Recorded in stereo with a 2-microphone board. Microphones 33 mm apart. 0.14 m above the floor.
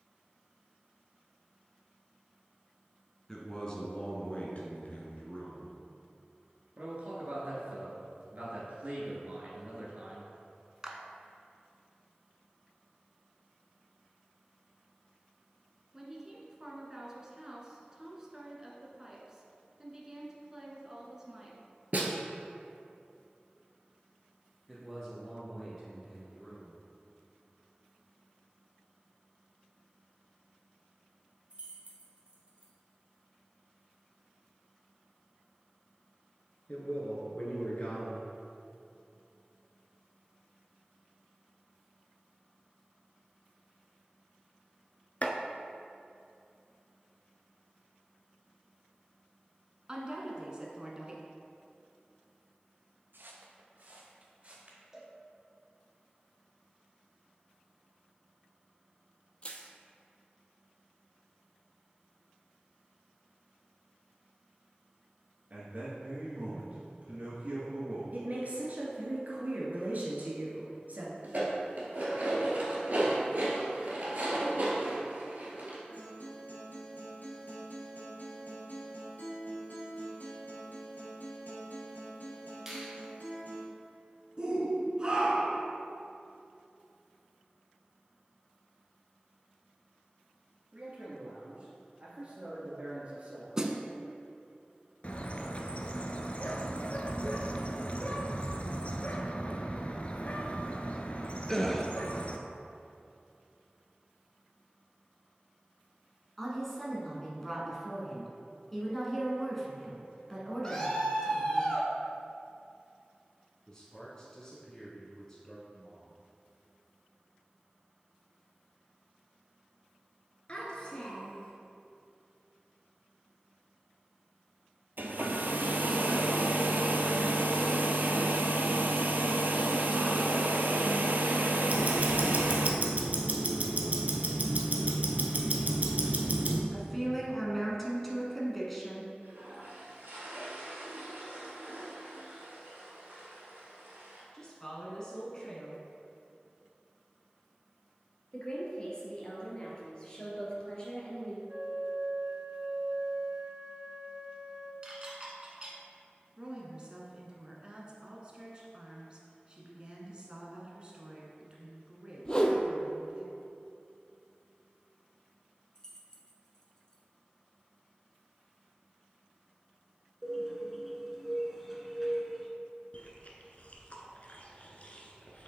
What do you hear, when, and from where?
3.3 s a man speaking: 15° left (ahead or behind), 1.1 m; by 5.7 s 50° left (ahead or behind), 1.9 m
6.8 s a man speaking: 45° right (ahead or behind), 2.0 m
10.8 s a clap: 15° right (ahead or behind), 0.8 m
15.9 s a woman speaking: 15° right (ahead or behind), 1.3 m
21.9 s a snare drum: 50° right (ahead or behind), 1.1 m
24.7 s a man speaking: centre (ahead or behind), 1.9 m
31.5 s keys jangling: 40° right (ahead or behind), 1.6 m
36.7 s a man speaking: 45° left (ahead or behind), 1.8 m
45.2 s chopping: 50° left (ahead or behind), 0.6 m
49.9 s a woman speaking: 25° right (ahead or behind), 1.1 m
53.1 s footsteps: 85° right, 1.4 m; by 54.8 s 35° right (ahead or behind), 3 m
54.9 s a cowbell: 15° right (ahead or behind), 1.4 m
59.4 s crushing: 35° left (ahead or behind), 0.9 m
65.5 s a man speaking: 35° right (ahead or behind), 2 m
68.1 s a woman speaking: 55° right (ahead or behind), 1.8 m
71.2 s dishes clattering: 50° right (ahead or behind), 1.9 m
75.9 s a guitar: 55° left (ahead or behind), 2.0 m
82.7 s a finger snap: 10° right (ahead or behind), 1.3 m
84.4 s a shout: 25° right (ahead or behind), 1.4 m
90.7 s a man speaking: 40° right (ahead or behind), 2 m
93.6 s a snare drum: 20° right (ahead or behind), 0.6 m
95.0 s a bird: 45° left (ahead or behind), 0.5 m
101.5 s a gasp: 10° left (ahead or behind), 0.7 m
106.4 s a woman speaking: 10° left (ahead or behind), 1.6 m
110.6 s a scream: 20° left (ahead or behind), 1.1 m
113.7 s a man speaking: 15° left (ahead or behind), 1.6 m
120.5 s a child speaking: 30° left (ahead or behind), 1.6 m
125.0 s a hair dryer: 75° right (ahead or behind), 0.7 m
131.7 s ticking: 50° right (ahead or behind), 1.0 m
136.7 s a woman speaking: 5° left (ahead or behind), 1.3 m
139.2 s a toilet flushing: 65° right (ahead or behind), 1.9 m
144.3 s a woman speaking: 20° left (ahead or behind), 1.1 m
148.3 s a woman speaking: 25° left (ahead or behind), 2.0 m
151.5 s a flute: 25° right (ahead or behind), 0.6 m
154.8 s dishes clattering: 20° right (ahead or behind), 1.0 m
156.4 s a woman speaking: 30° right (ahead or behind), 1.2 m
162.2 s a whoosh: 25° left (ahead or behind), 0.7 m
165.8 s keys jangling: 15° left (ahead or behind), 1.1 m
170.2 s a bird: centre (ahead or behind), 0.9 m
172.9 s chewing: 45° left (ahead or behind), 0.9 m